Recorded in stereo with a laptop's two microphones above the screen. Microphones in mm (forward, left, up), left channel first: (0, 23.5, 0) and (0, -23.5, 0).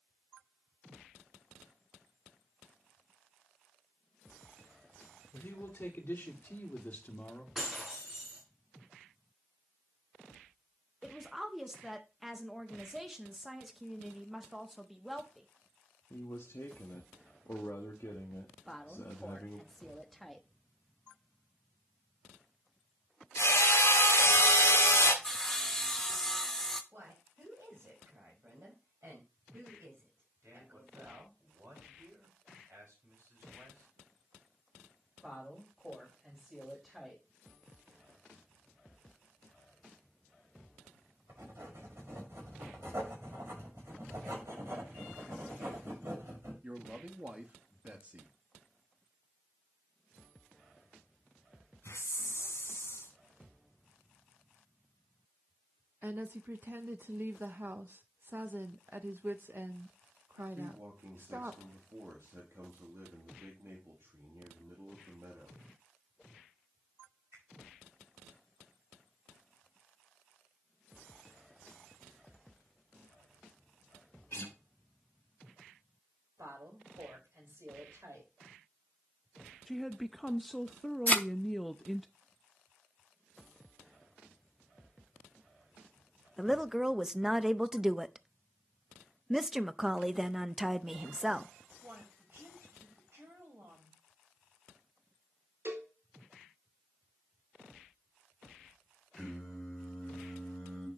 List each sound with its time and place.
5.3 s a man speaking: 60° left (ahead or behind), 2.5 m; by 7.5 s 30° left (ahead or behind), 2 m
7.5 s breaking glass: 15° right (ahead or behind), 4 m
11.0 s a woman speaking: 10° right (ahead or behind), 0.8 m
16.1 s a man speaking: 65° left (ahead or behind), 1.2 m
18.7 s a woman speaking: 10° left (ahead or behind), 1.3 m
23.4 s hammering: 85° left, 1.5 m
25.2 s sawing: 10° left (ahead or behind), 1.1 m
26.9 s a woman speaking: 65° right (ahead or behind), 4.5 m
30.4 s a man speaking: 70° right (ahead or behind), 6 m
35.2 s a woman speaking: 5° right (ahead or behind), 4 m
41.3 s writing: 65° right (ahead or behind), 5.5 m
46.6 s a man speaking: 30° right (ahead or behind), 1.7 m
51.9 s a hiss: 70° left (ahead or behind), 2.5 m
56.0 s a woman speaking: 50° right (ahead or behind), 0.6 m
60.5 s a man speaking: 70° right (ahead or behind), 1.8 m
67.3 s a finger snap: 70° right (ahead or behind), 4.5 m
74.3 s a guitar: 70° left (ahead or behind), 1.4 m
76.4 s a woman speaking: 80° right, 4 m
79.7 s a woman speaking: 10° left (ahead or behind), 0.6 m
81.1 s a thud: 35° left (ahead or behind), 0.5 m
86.4 s a woman speaking: 10° right (ahead or behind), 0.6 m
91.8 s a woman speaking: 60° right (ahead or behind), 5 m
95.7 s a cowbell: 60° right (ahead or behind), 2 m
99.2 s singing: 10° left (ahead or behind), 3.5 m